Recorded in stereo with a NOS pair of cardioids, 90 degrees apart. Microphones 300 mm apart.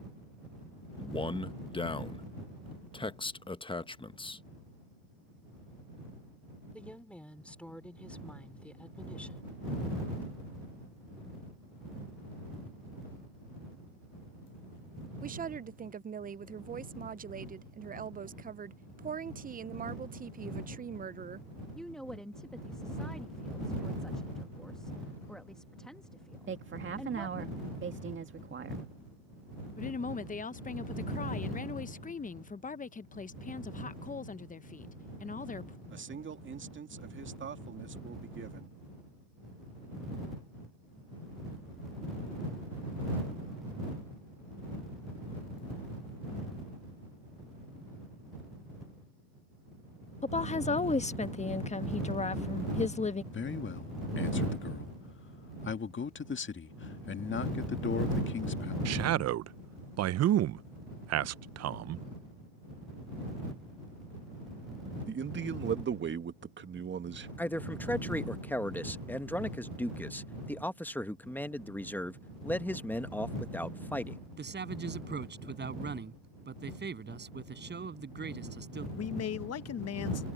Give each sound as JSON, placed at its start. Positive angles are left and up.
{"t": 1.0, "sound": "a man speaking", "azimuth_deg": 15}
{"t": 6.7, "sound": "a woman speaking", "azimuth_deg": 5}
{"t": 15.2, "sound": "a woman speaking", "azimuth_deg": -30}
{"t": 21.8, "sound": "a woman speaking", "azimuth_deg": 0}
{"t": 26.5, "sound": "a woman speaking", "azimuth_deg": -40}
{"t": 29.8, "sound": "a woman speaking", "azimuth_deg": 25}
{"t": 35.9, "sound": "a man speaking", "azimuth_deg": -40}
{"t": 50.2, "sound": "a woman speaking", "azimuth_deg": 20}
{"t": 53.3, "sound": "a man speaking", "azimuth_deg": 40}
{"t": 58.9, "sound": "a man speaking", "azimuth_deg": -55}
{"t": 65.1, "sound": "a man speaking", "azimuth_deg": -40}
{"t": 67.4, "sound": "a man speaking", "azimuth_deg": 5}
{"t": 74.4, "sound": "a man speaking", "azimuth_deg": -35}
{"t": 78.9, "sound": "a man speaking", "azimuth_deg": 55}